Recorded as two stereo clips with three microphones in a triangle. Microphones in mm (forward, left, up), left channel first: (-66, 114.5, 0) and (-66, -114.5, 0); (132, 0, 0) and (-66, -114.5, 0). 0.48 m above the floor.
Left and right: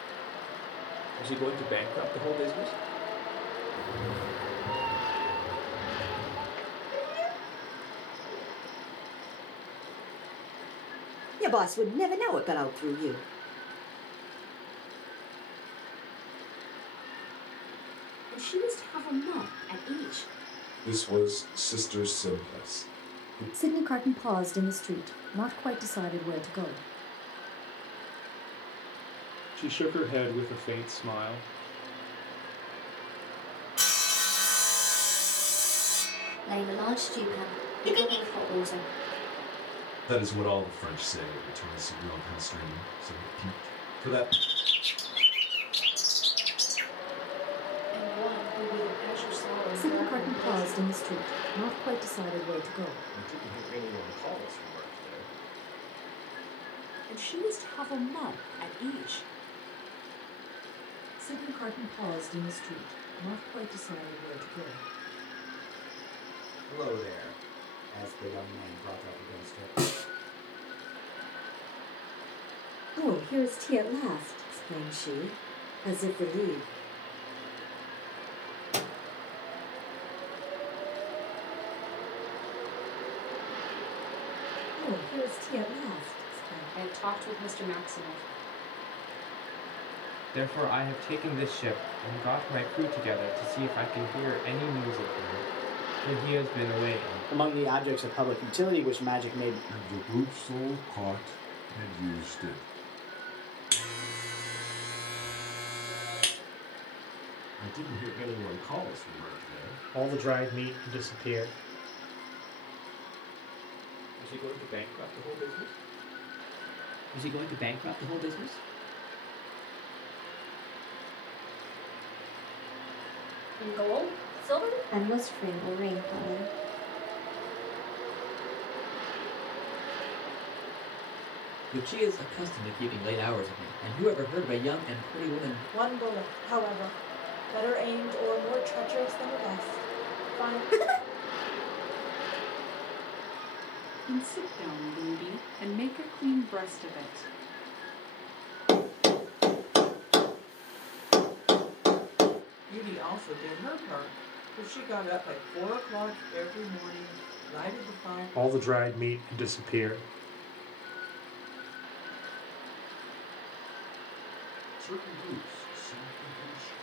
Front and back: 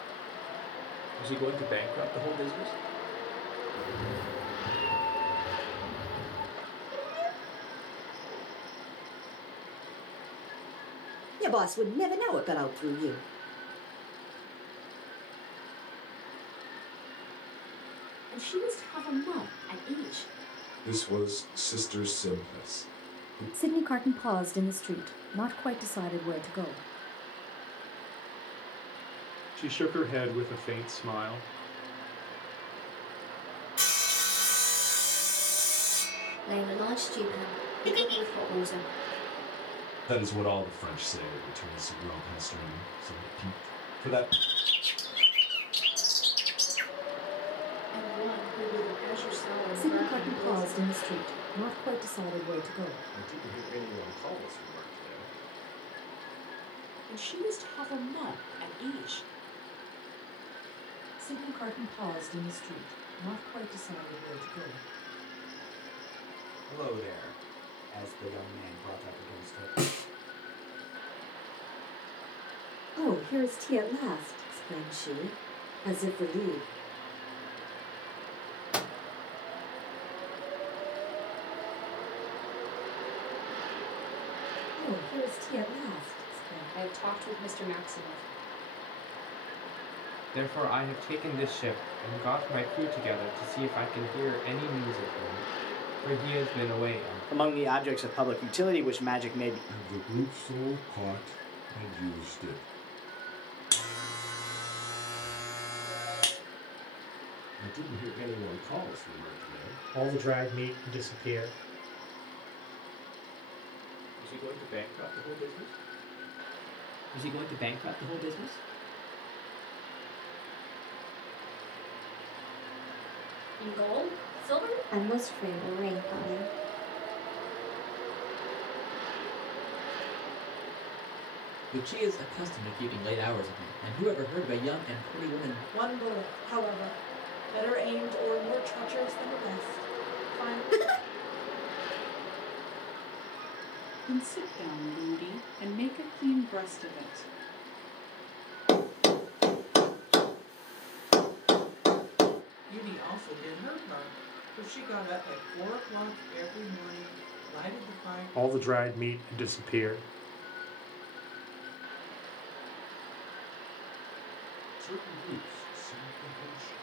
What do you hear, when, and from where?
1.2 s a man speaking: 150° left, 1.0 m
3.8 s a cat meowing: 10° right, 0.7 m
6.6 s a squeak: 145° left, 0.6 m
11.4 s a woman speaking: 160° right, 0.7 m
18.3 s a woman speaking: 130° left, 1.7 m
20.9 s a man speaking: 15° left, 2 m
23.5 s a woman speaking: 40° right, 0.7 m
29.6 s a man speaking: 115° left, 0.8 m
33.8 s sawing: straight ahead, 1.7 m
36.5 s a woman speaking: 15° left, 2.5 m
37.9 s a giggle: 10° left, 2.5 m
40.1 s a man speaking: 90° left, 2.5 m
44.3 s a bird: 30° left, 0.9 m
47.9 s a woman speaking: 35° left, 2 m
49.8 s a woman speaking: 145° right, 0.8 m
53.1 s a man speaking: 55° left, 1.6 m
57.1 s a woman speaking: 165° left, 0.9 m
61.2 s a woman speaking: 120° left, 2 m
66.7 s a man speaking: 100° left, 2.5 m
69.8 s a snare drum: 15° right, 2 m
73.0 s a woman speaking: 130° left, 1.3 m
78.7 s a microwave: 70° right, 0.5 m
84.8 s a woman speaking: 50° left, 1.6 m
86.8 s a woman speaking: 10° right, 1.7 m
90.3 s a man speaking: 105° right, 1.0 m
97.3 s a man speaking: 55° right, 0.8 m
99.7 s a man speaking: straight behind, 1.1 m
103.7 s a buzzer: 45° right, 0.9 m
107.6 s a man speaking: 5° left, 2.5 m
109.9 s a man speaking: 170° left, 1.0 m
114.2 s a man speaking: 25° left, 1.5 m
117.1 s a man speaking: 115° right, 0.9 m
123.6 s a woman speaking: 15° left, 2.5 m
124.9 s a woman speaking: 110° left, 1.9 m
131.7 s a man speaking: 10° left, 2.5 m
135.7 s a woman speaking: 15° left, 2 m
140.7 s a giggle: 10° left, 0.7 m
144.1 s a woman speaking: 10° right, 1.0 m
148.7 s a thud: 30° right, 1.1 m
152.7 s a woman speaking: 20° left, 2.5 m
158.3 s a man speaking: 35° right, 0.7 m
164.8 s a man speaking: 95° left, 2.5 m